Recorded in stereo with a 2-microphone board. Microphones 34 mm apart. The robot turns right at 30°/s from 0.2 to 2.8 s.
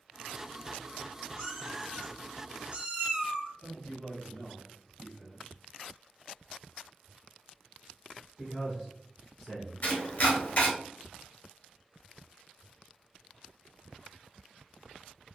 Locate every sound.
1.4 s a cat meowing: 165° right, 1.0 m; by 3.5 s 120° right, 1.0 m
3.6 s a man speaking: 30° left (ahead or behind), 1.9 m
8.4 s a man speaking: centre (ahead or behind), 1.2 m
9.8 s chopping: 45° left (ahead or behind), 1.0 m